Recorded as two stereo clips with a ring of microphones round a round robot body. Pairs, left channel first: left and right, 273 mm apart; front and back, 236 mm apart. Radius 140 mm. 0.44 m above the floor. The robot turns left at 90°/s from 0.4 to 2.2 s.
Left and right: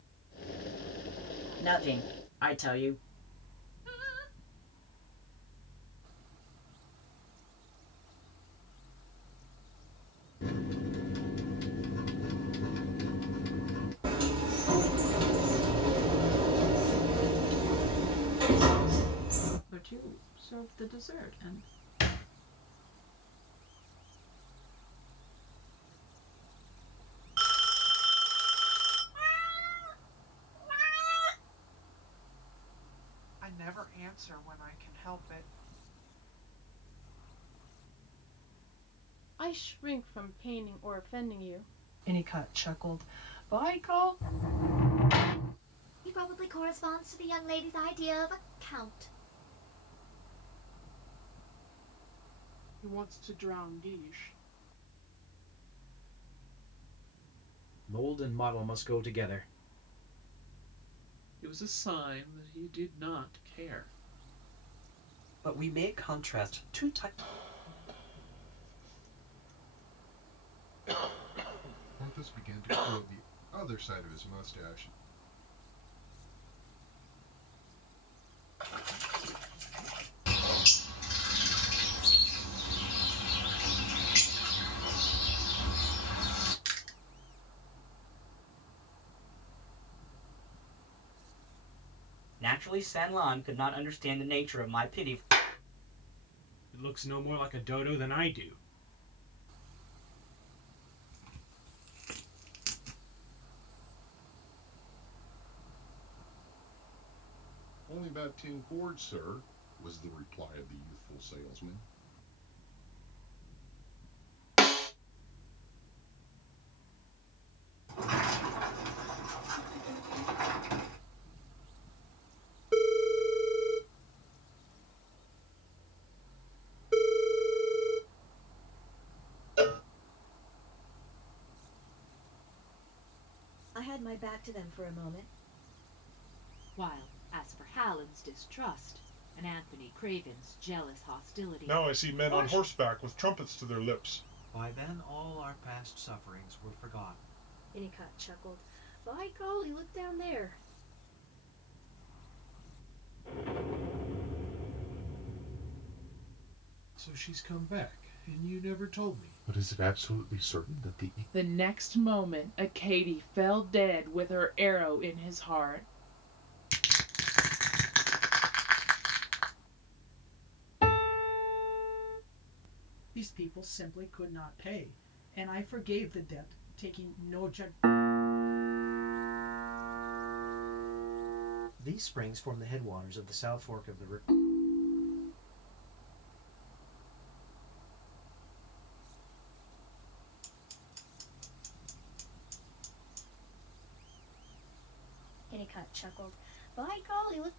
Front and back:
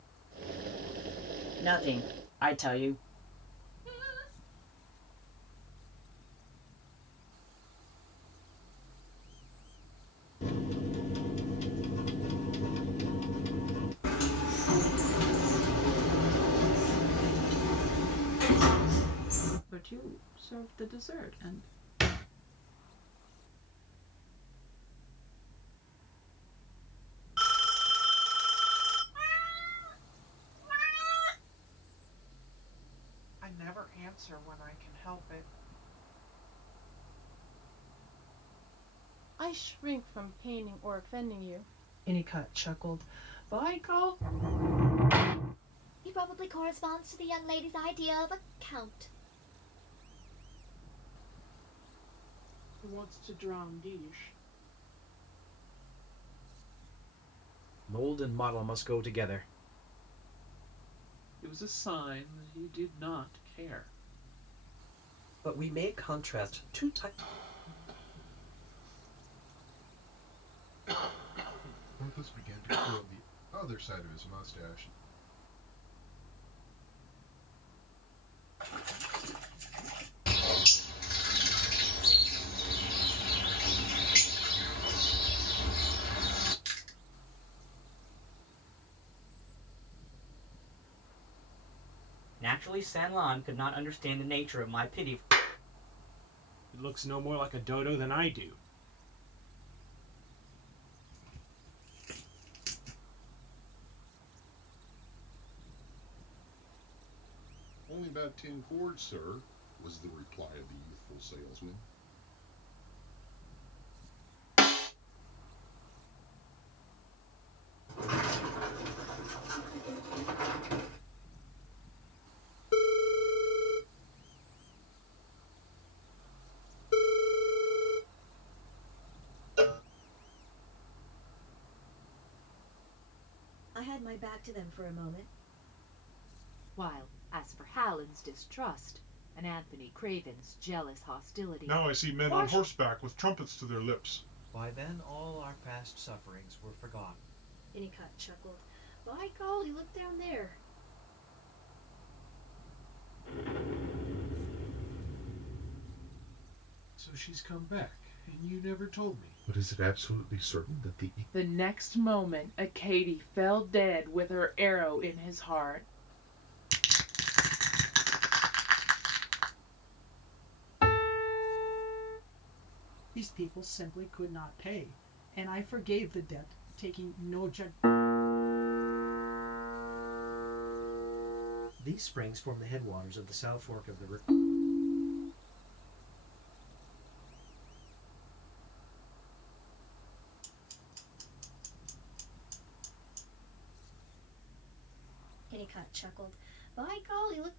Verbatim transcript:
Nothing, I tell you. But you served the dessert and... I never answer when I can help it. I shrink from paining or offending you. Kennicott chuckled. Michael? He probably corresponds to the young lady's idea of a count. He wants to drown Guiche. Mold and model must go together. It was a sign that he did not care. But we may contrast two types. Rumpus began to curl the other side of his mustache. Naturally, San-Lan could not understand the nature of my pity. It looks no more like a dodo than I do. Only about ten cords, sir, was the reply of the youthful salesman. I had my back to them for a moment. While, as for Hallin's distrust, and Anthony Craven's jealous hostility... Now I see men on horseback with trumpets to their lips. By then, all our past sufferings were forgotten. Kennicott chuckled. By golly, look down there. So she's come back, and you never told me. But is it absolutely certain that the... The next moment, Acady fell dead with her arrow in his heart. These people simply could not pay, and I forgave the debt, taking no judgment. These springs form the headwaters of the South Fork of the river. Kennicott chuckled. By golly, look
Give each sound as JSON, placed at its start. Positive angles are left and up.
{"t": 1.6, "sound": "a woman speaking", "azimuth_deg": 140, "distance_m": 1.1}
{"t": 3.9, "sound": "singing", "azimuth_deg": -110, "distance_m": 2.0}
{"t": 10.4, "sound": "a microwave", "azimuth_deg": 50, "distance_m": 0.7}
{"t": 14.0, "sound": "a sliding door", "azimuth_deg": -20, "distance_m": 0.7}
{"t": 19.7, "sound": "a woman speaking", "azimuth_deg": 75, "distance_m": 1.8}
{"t": 22.0, "sound": "a thud", "azimuth_deg": 90, "distance_m": 0.5}
{"t": 27.4, "sound": "a phone ringing", "azimuth_deg": -95, "distance_m": 0.8}
{"t": 29.1, "sound": "a cat meowing", "azimuth_deg": -125, "distance_m": 1.0}
{"t": 33.4, "sound": "a woman speaking", "azimuth_deg": -90, "distance_m": 1.7}
{"t": 39.4, "sound": "a woman speaking", "azimuth_deg": 130, "distance_m": 0.8}
{"t": 42.1, "sound": "a woman speaking", "azimuth_deg": -110, "distance_m": 1.7}
{"t": 44.2, "sound": "a sliding door", "azimuth_deg": 100, "distance_m": 0.5}
{"t": 46.0, "sound": "a woman speaking", "azimuth_deg": 55, "distance_m": 1.3}
{"t": 52.8, "sound": "a woman speaking", "azimuth_deg": -95, "distance_m": 1.2}
{"t": 57.9, "sound": "a man speaking", "azimuth_deg": 85, "distance_m": 0.8}
{"t": 61.4, "sound": "a woman speaking", "azimuth_deg": -75, "distance_m": 0.9}
{"t": 65.4, "sound": "a man speaking", "azimuth_deg": -105, "distance_m": 1.9}
{"t": 67.2, "sound": "a cough", "azimuth_deg": -150, "distance_m": 1.3}
{"t": 72.0, "sound": "a man speaking", "azimuth_deg": -100, "distance_m": 2.0}
{"t": 78.6, "sound": "a splash", "azimuth_deg": -135, "distance_m": 1.7}
{"t": 80.3, "sound": "a bird", "azimuth_deg": 55, "distance_m": 0.9}
{"t": 86.7, "sound": "chewing", "azimuth_deg": -115, "distance_m": 0.9}
{"t": 92.4, "sound": "a man speaking", "azimuth_deg": -100, "distance_m": 2.0}
{"t": 95.3, "sound": "a clap", "azimuth_deg": -150, "distance_m": 1.7}
{"t": 96.7, "sound": "a man speaking", "azimuth_deg": 115, "distance_m": 1.0}
{"t": 101.1, "sound": "tearing paper", "azimuth_deg": -120, "distance_m": 0.9}
{"t": 107.9, "sound": "a man speaking", "azimuth_deg": 35, "distance_m": 1.5}
{"t": 114.6, "sound": "a snare drum", "azimuth_deg": 0, "distance_m": 1.0}
{"t": 117.9, "sound": "a sliding door", "azimuth_deg": -95, "distance_m": 1.9}
{"t": 122.7, "sound": "a phone ringing", "azimuth_deg": 0, "distance_m": 0.7}
{"t": 129.6, "sound": "a cowbell", "azimuth_deg": -140, "distance_m": 0.7}
{"t": 133.8, "sound": "a woman speaking", "azimuth_deg": -170, "distance_m": 1.1}
{"t": 136.8, "sound": "a woman speaking", "azimuth_deg": 65, "distance_m": 0.8}
{"t": 141.7, "sound": "a man speaking", "azimuth_deg": -145, "distance_m": 1.4}
{"t": 144.5, "sound": "a man speaking", "azimuth_deg": -110, "distance_m": 2.0}
{"t": 147.7, "sound": "a woman speaking", "azimuth_deg": -155, "distance_m": 1.9}
{"t": 153.2, "sound": "an explosion", "azimuth_deg": 20, "distance_m": 1.3}
{"t": 157.0, "sound": "a man speaking", "azimuth_deg": -35, "distance_m": 1.2}
{"t": 159.5, "sound": "a man speaking", "azimuth_deg": -150, "distance_m": 1.7}
{"t": 161.3, "sound": "a woman speaking", "azimuth_deg": -70, "distance_m": 0.8}
{"t": 166.7, "sound": "crushing", "azimuth_deg": 175, "distance_m": 0.8}
{"t": 170.8, "sound": "a piano", "azimuth_deg": 20, "distance_m": 1.0}
{"t": 173.2, "sound": "a woman speaking", "azimuth_deg": 60, "distance_m": 1.7}
{"t": 177.8, "sound": "a piano", "azimuth_deg": -60, "distance_m": 0.8}
{"t": 181.8, "sound": "a man speaking", "azimuth_deg": -160, "distance_m": 1.3}
{"t": 184.3, "sound": "a ringtone", "azimuth_deg": 95, "distance_m": 0.8}
{"t": 190.4, "sound": "scissors", "azimuth_deg": -155, "distance_m": 2.0}
{"t": 195.5, "sound": "a woman speaking", "azimuth_deg": 170, "distance_m": 0.9}